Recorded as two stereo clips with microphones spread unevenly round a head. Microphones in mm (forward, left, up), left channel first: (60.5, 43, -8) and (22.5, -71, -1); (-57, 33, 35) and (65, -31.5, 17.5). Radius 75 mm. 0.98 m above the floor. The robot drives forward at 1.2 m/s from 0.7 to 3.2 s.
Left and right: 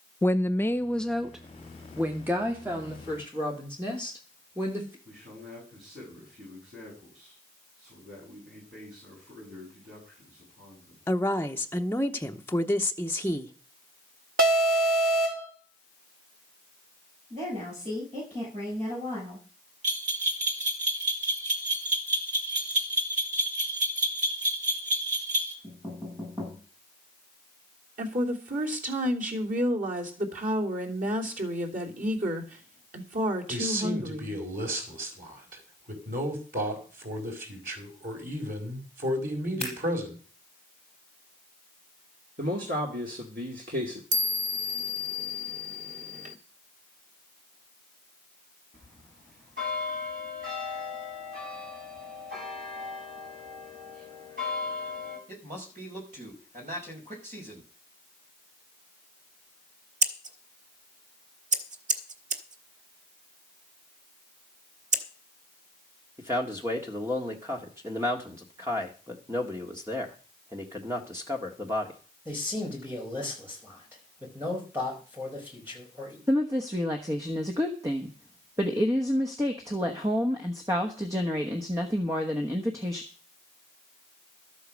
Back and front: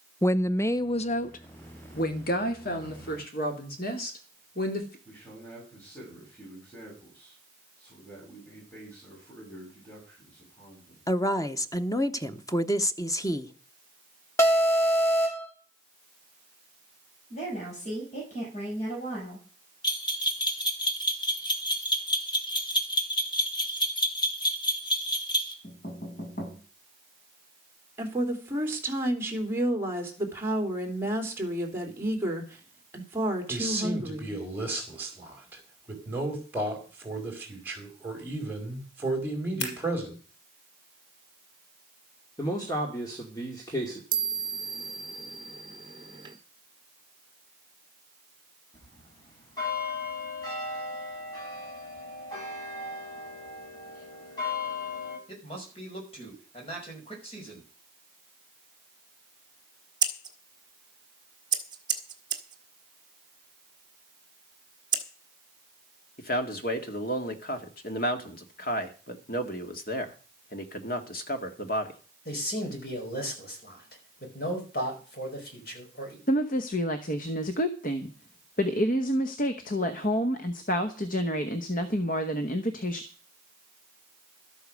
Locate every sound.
0.2 s a woman speaking: 95° left, 0.6 m; by 5.0 s 175° left, 3 m
5.0 s a man speaking: 135° right, 7.5 m
11.1 s a woman speaking: 105° left, 0.8 m
14.4 s an alarm: 135° right, 4.5 m
17.3 s a woman speaking: 165° right, 6.5 m
19.8 s a bell: 145° right, 2 m
25.6 s knocking: straight behind, 8 m
28.0 s a woman speaking: 100° right, 3 m
33.5 s a man speaking: 105° right, 5 m
39.6 s scissors: 160° left, 5 m
42.4 s a man speaking: 140° right, 2 m
44.1 s a chime: 90° right, 1.5 m
48.7 s a bell: 145° right, 9.5 m
55.3 s a man speaking: 155° right, 5.5 m
60.0 s scissors: 90° right, 1.5 m
66.2 s a man speaking: straight behind, 1.9 m
72.2 s a man speaking: 175° left, 5 m
76.3 s a woman speaking: straight behind, 1.0 m